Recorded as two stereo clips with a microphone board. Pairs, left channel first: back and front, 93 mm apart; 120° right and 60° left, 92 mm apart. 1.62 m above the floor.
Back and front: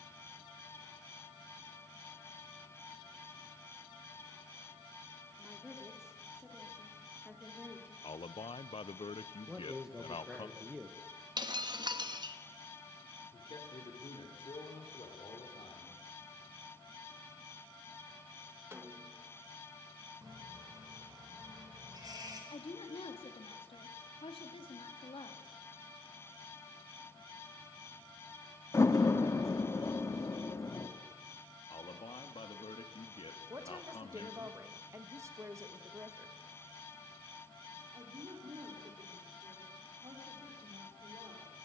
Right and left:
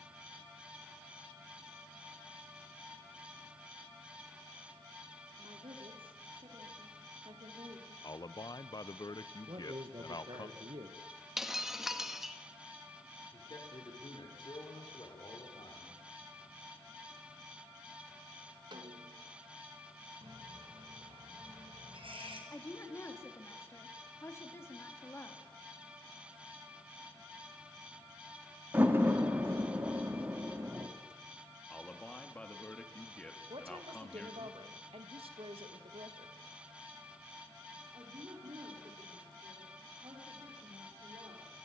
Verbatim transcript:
My visits, said Arthur, have been brief. I'll abide by the verdict you what give. What is Double Cracker to you? He kept me between a chill and a sweat all the time. I do not know, said the master. How should this amount to love? I'll abide by the verdict you give. What time is the dinner bell ring, and who squares it with the director? I do not know, said the master. How should this amount to love?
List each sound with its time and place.
5.4 s a woman speaking: 85° left, 3.5 m
8.0 s a man speaking: 165° right, 0.9 m
9.5 s a man speaking: 85° left, 2 m
11.4 s breaking glass: 25° right, 1.4 m
13.3 s a man speaking: 155° right, 6 m
18.7 s a snare drum: 60° left, 1.2 m
20.2 s a running tap: 45° left, 4 m
22.5 s a woman speaking: 175° left, 3.5 m
28.7 s a door slam: 125° left, 2.5 m
31.7 s a man speaking: 165° left, 2.5 m
33.5 s a woman speaking: 55° left, 2.5 m
37.9 s a woman speaking: 30° left, 5.5 m